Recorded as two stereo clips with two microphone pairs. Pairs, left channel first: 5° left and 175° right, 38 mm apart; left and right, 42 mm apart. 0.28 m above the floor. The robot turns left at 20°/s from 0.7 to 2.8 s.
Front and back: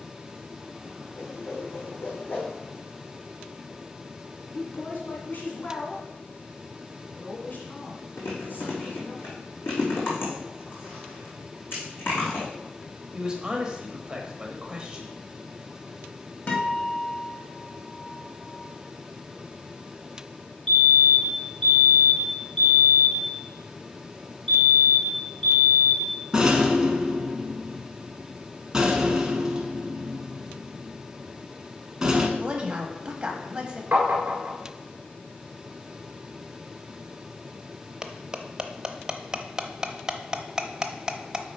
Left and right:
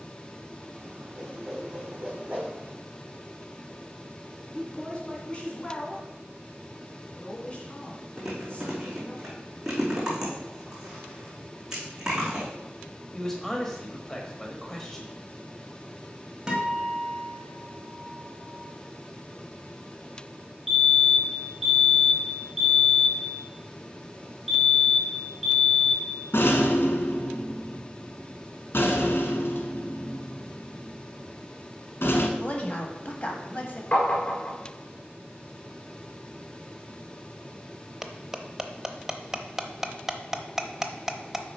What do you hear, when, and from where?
1.1 s a whoosh: 10° right, 4 m; by 2.5 s 35° right, 4 m
4.5 s a woman speaking: 25° left, 2 m
8.2 s chewing: 15° right, 4 m
13.2 s a man speaking: 160° left, 1.0 m
16.5 s a guitar: 30° right, 1.8 m
20.7 s a fire alarm: 25° right, 1.8 m
26.3 s a rattle: 110° left, 0.9 m
32.4 s a woman speaking: 125° left, 1.4 m
33.9 s tapping: 135° left, 1.8 m
38.0 s cutlery clinking: 140° right, 0.6 m